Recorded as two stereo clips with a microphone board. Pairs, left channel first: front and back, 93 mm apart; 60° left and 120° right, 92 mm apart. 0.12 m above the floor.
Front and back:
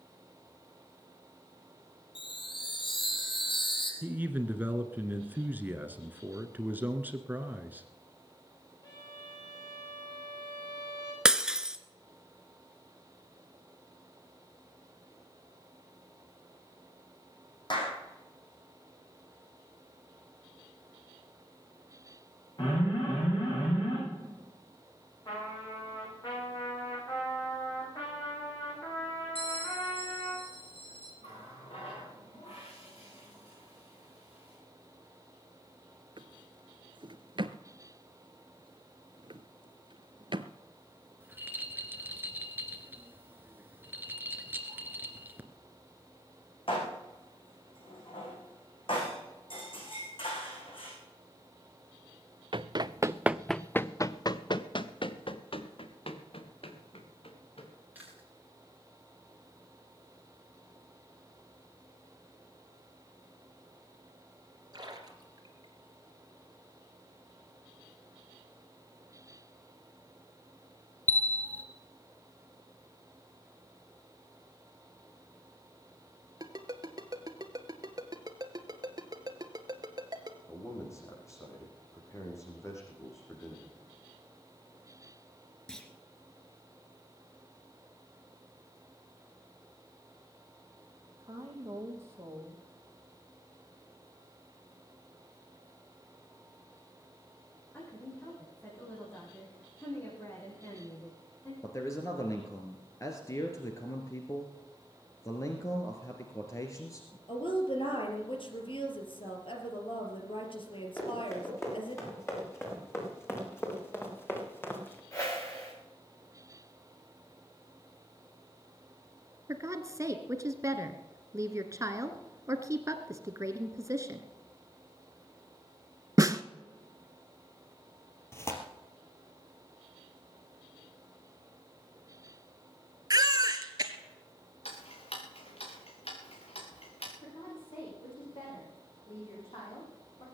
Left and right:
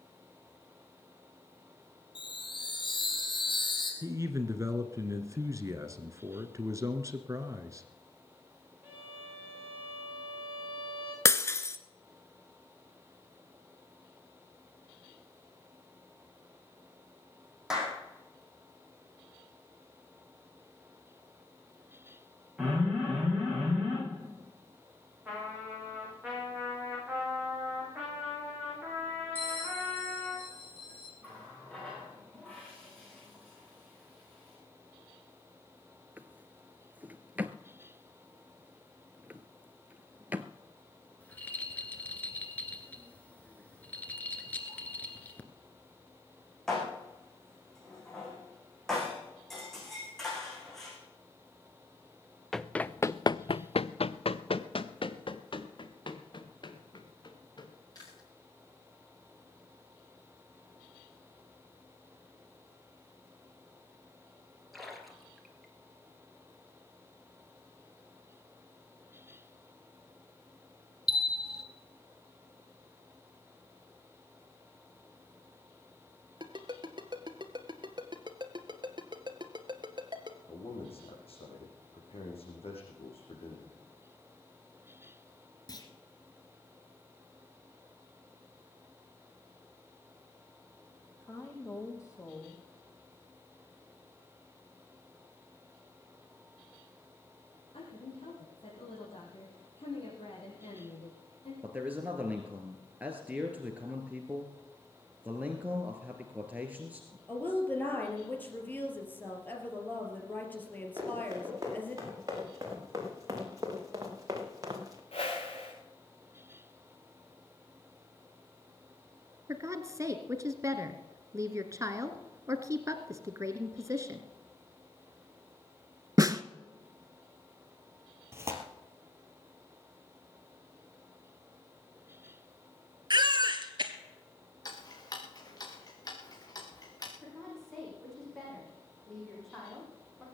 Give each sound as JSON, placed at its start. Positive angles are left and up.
{"t": 2.1, "sound": "a chime", "azimuth_deg": 30, "distance_m": 3.5}
{"t": 4.0, "sound": "a man speaking", "azimuth_deg": -125, "distance_m": 1.3}
{"t": 8.8, "sound": "a violin", "azimuth_deg": -50, "distance_m": 5.0}
{"t": 11.2, "sound": "breaking glass", "azimuth_deg": 100, "distance_m": 0.8}
{"t": 17.7, "sound": "a clap", "azimuth_deg": -35, "distance_m": 4.0}
{"t": 22.6, "sound": "an alarm", "azimuth_deg": -40, "distance_m": 9.0}
{"t": 25.2, "sound": "a trumpet", "azimuth_deg": -45, "distance_m": 9.5}
{"t": 29.4, "sound": "a bell", "azimuth_deg": -15, "distance_m": 2.5}
{"t": 31.2, "sound": "a running tap", "azimuth_deg": -25, "distance_m": 8.5}
{"t": 36.2, "sound": "a drawer", "azimuth_deg": 170, "distance_m": 0.8}
{"t": 41.2, "sound": "a rattle", "azimuth_deg": 125, "distance_m": 1.8}
{"t": 46.7, "sound": "dishes clattering", "azimuth_deg": -25, "distance_m": 5.5}
{"t": 52.5, "sound": "running footsteps", "azimuth_deg": 145, "distance_m": 0.8}
{"t": 58.0, "sound": "chewing", "azimuth_deg": 110, "distance_m": 5.5}
{"t": 64.7, "sound": "a splash", "azimuth_deg": 150, "distance_m": 2.5}
{"t": 71.1, "sound": "a bell", "azimuth_deg": -45, "distance_m": 0.7}
{"t": 76.4, "sound": "a ringtone", "azimuth_deg": -140, "distance_m": 1.4}
{"t": 80.5, "sound": "a man speaking", "azimuth_deg": 60, "distance_m": 5.5}
{"t": 85.7, "sound": "a clunk", "azimuth_deg": 80, "distance_m": 1.9}
{"t": 91.2, "sound": "a woman speaking", "azimuth_deg": 120, "distance_m": 5.5}
{"t": 97.7, "sound": "a woman speaking", "azimuth_deg": 75, "distance_m": 6.0}
{"t": 101.6, "sound": "a man speaking", "azimuth_deg": -50, "distance_m": 1.8}
{"t": 107.3, "sound": "a woman speaking", "azimuth_deg": -10, "distance_m": 3.5}
{"t": 111.0, "sound": "running footsteps", "azimuth_deg": -65, "distance_m": 8.5}
{"t": 115.1, "sound": "a whoosh", "azimuth_deg": 60, "distance_m": 5.5}
{"t": 119.5, "sound": "a woman speaking", "azimuth_deg": -150, "distance_m": 1.3}
{"t": 126.2, "sound": "a snare drum", "azimuth_deg": -145, "distance_m": 0.6}
{"t": 128.3, "sound": "tearing paper", "azimuth_deg": -60, "distance_m": 2.0}
{"t": 133.1, "sound": "a baby crying", "azimuth_deg": -140, "distance_m": 1.2}
{"t": 134.7, "sound": "ticking", "azimuth_deg": 10, "distance_m": 3.5}
{"t": 137.2, "sound": "a woman speaking", "azimuth_deg": -25, "distance_m": 8.5}